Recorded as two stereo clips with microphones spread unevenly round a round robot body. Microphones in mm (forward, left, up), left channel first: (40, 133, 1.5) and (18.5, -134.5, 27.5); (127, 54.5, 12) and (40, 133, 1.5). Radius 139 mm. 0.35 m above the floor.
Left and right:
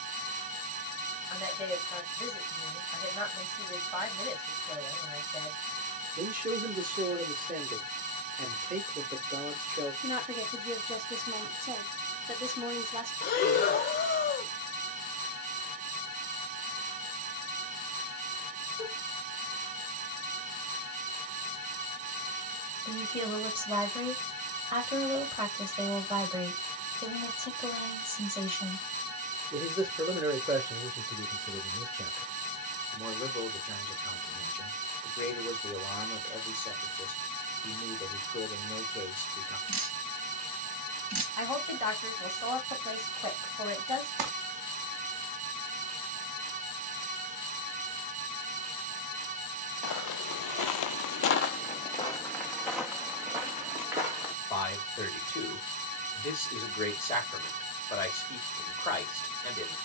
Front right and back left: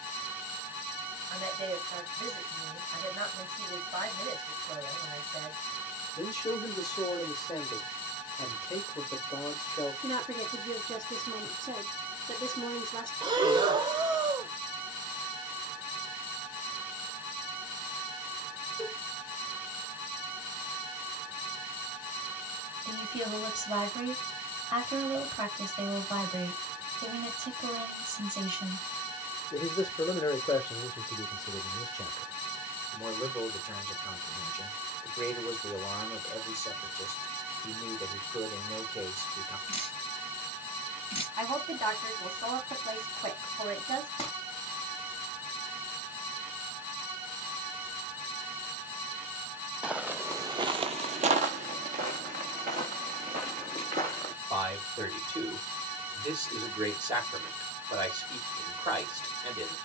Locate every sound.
1.3 s a woman speaking: 160° left, 2.5 m
6.2 s a man speaking: 60° right, 0.9 m
10.0 s a woman speaking: 165° right, 1.7 m
13.2 s breathing: 120° left, 0.6 m
18.8 s a cowbell: 120° right, 1.6 m
22.9 s a woman speaking: 165° right, 2 m
29.5 s a man speaking: 20° right, 1.6 m
32.9 s a man speaking: 145° left, 1.5 m
39.7 s dripping: 140° right, 1.3 m
41.4 s a woman speaking: 165° right, 2 m
44.2 s crumpling: 110° right, 0.8 m
49.8 s footsteps: 55° left, 0.8 m; by 54.3 s 170° right, 1.8 m
54.5 s a man speaking: 155° left, 1.8 m